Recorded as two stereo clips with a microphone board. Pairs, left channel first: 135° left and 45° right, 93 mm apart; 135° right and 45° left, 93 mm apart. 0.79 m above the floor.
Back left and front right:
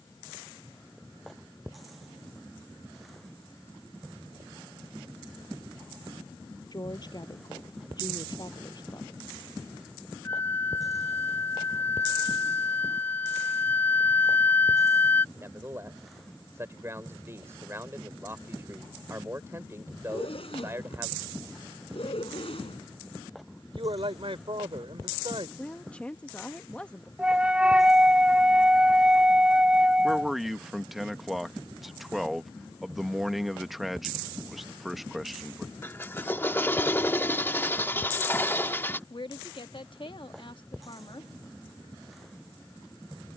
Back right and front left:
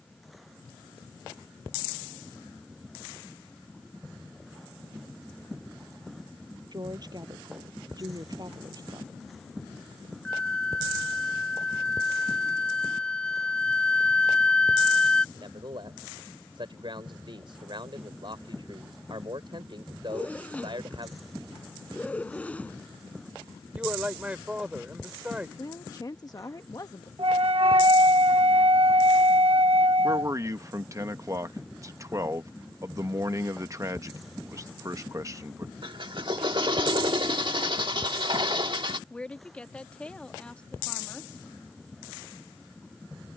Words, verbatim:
George Gabberton, Junior Travelers Club. Nevertheless, such grounds as these, surrounded with lofty trees, are more tempting to those that desire to have them. You are like my father, and besides... Well, chances are it wasn't. Where were you from ten o'clock to twelve of the morning of the tragedy, was the first question put. Where did you get that tail? Asked the farmer.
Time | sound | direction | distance
6.7 | a woman speaking | 90° left | ?
10.2 | a flute | 155° left | ?
15.3 | a man speaking | 15° left | ?
20.1 | a zipper | 150° left | ?
23.7 | a man speaking | 30° right | ?
25.6 | a woman speaking | 155° right | ?
27.2 | a flute | 35° left | ?
30.0 | a man speaking | 40° left | ?
35.8 | a drill | 70° left | ?
39.1 | a woman speaking | 150° left | ?